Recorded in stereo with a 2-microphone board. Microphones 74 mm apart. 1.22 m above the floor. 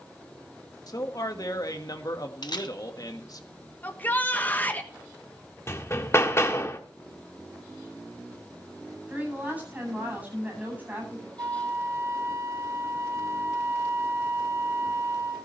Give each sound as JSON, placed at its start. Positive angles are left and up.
{"t": 0.9, "sound": "a man speaking", "side_deg": 55, "distance_m": 1.7}
{"t": 2.4, "sound": "a camera shutter", "side_deg": 75, "distance_m": 1.3}
{"t": 3.8, "sound": "a shout", "side_deg": 25, "distance_m": 1.6}
{"t": 5.7, "sound": "hammering", "side_deg": 35, "distance_m": 1.4}
{"t": 9.1, "sound": "a woman speaking", "side_deg": -20, "distance_m": 9.5}
{"t": 11.4, "sound": "a flute", "side_deg": -45, "distance_m": 1.2}